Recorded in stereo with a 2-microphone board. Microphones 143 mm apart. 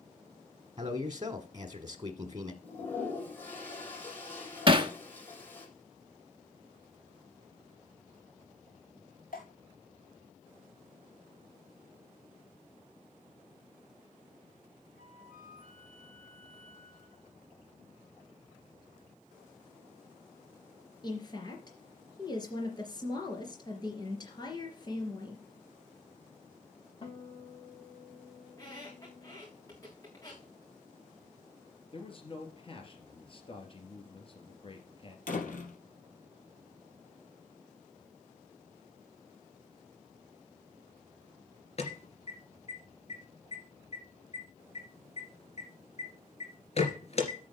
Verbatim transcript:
"Hello yourself," answered a squeaking female. In fact, he is one of the smallest of the entire family. There was no passion in the stodgy movements of the great cat.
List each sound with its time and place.
0.8 s a man speaking: 30° right (ahead or behind), 1.1 m
2.6 s a toilet flushing: 15° left (ahead or behind), 6 m
4.7 s hammering: 40° right (ahead or behind), 0.8 m
9.3 s dripping: 70° left (ahead or behind), 6 m
15.0 s a flute: 65° left (ahead or behind), 4 m
21.0 s a woman speaking: 30° left (ahead or behind), 3.5 m
27.0 s a guitar: 40° left (ahead or behind), 3.5 m
28.5 s a squeak: 25° left (ahead or behind), 6 m
31.9 s a man speaking: 40° left (ahead or behind), 3 m
35.3 s a door slam: 70° left (ahead or behind), 3 m
41.8 s an alarm: 50° left (ahead or behind), 2.5 m